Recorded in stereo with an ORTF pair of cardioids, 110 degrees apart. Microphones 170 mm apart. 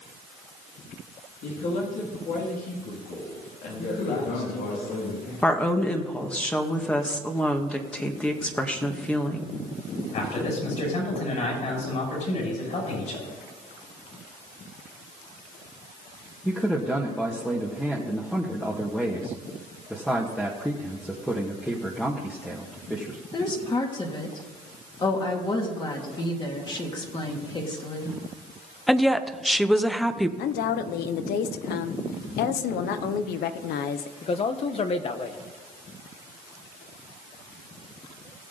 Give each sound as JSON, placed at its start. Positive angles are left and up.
{"t": 1.4, "sound": "a man speaking", "azimuth_deg": 65, "distance_m": 3.5}
{"t": 3.8, "sound": "a man speaking", "azimuth_deg": 60, "distance_m": 7.0}
{"t": 5.4, "sound": "a woman speaking", "azimuth_deg": 10, "distance_m": 1.9}
{"t": 10.1, "sound": "a man speaking", "azimuth_deg": 45, "distance_m": 7.0}
{"t": 16.4, "sound": "a man speaking", "azimuth_deg": 0, "distance_m": 1.9}
{"t": 23.3, "sound": "a woman speaking", "azimuth_deg": 25, "distance_m": 3.0}
{"t": 28.9, "sound": "a woman speaking", "azimuth_deg": 0, "distance_m": 0.9}
{"t": 30.4, "sound": "a woman speaking", "azimuth_deg": 70, "distance_m": 1.0}
{"t": 34.2, "sound": "a man speaking", "azimuth_deg": 35, "distance_m": 1.2}